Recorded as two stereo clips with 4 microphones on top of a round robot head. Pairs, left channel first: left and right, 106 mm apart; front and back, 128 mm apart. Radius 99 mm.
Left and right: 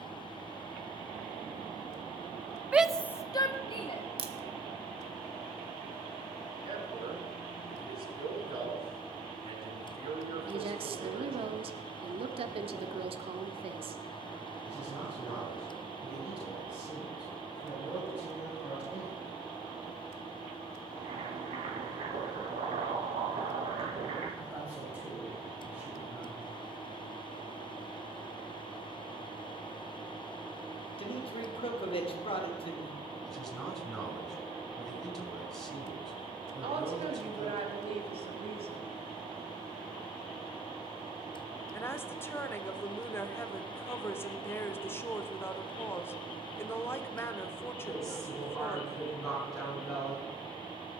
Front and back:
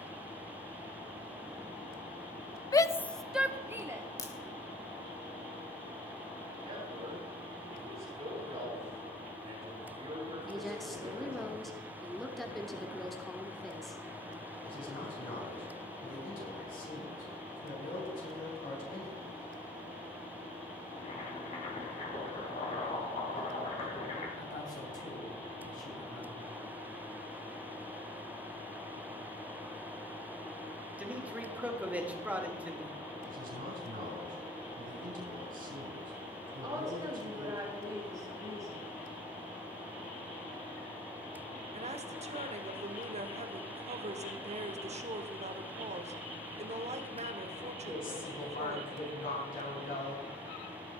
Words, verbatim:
Mister Peanut. Ajax slowly rose and looked up into the girl's calm face. This is not knowledge. We need to, it seems. We have no particular part in it. I thought so too. You should know. Dmitri Prokofiev brought it to me. This is not knowledge. The intellect seems. I'll tell you what I believe is the reason. And as the turning of the lunar heaven covers and bears the shores without a pause, in the like manner fortunes fall.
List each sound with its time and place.
2.7 s a shout: 25° right, 0.7 m; by 4.0 s 115° left, 1.3 m
4.2 s a crack: 65° right, 1.3 m
6.6 s a man speaking: 120° right, 7 m
10.5 s a woman speaking: 90° right, 1.1 m
14.6 s a man speaking: 10° right, 6.5 m
21.0 s boiling: 50° right, 3 m
24.4 s a man speaking: 10° right, 3.5 m
31.0 s a man speaking: 105° left, 2.5 m
33.2 s a man speaking: straight behind, 5.5 m
36.6 s a woman speaking: 110° right, 3 m
41.7 s a woman speaking: 155° left, 1.4 m
47.8 s a woman speaking: straight ahead, 6 m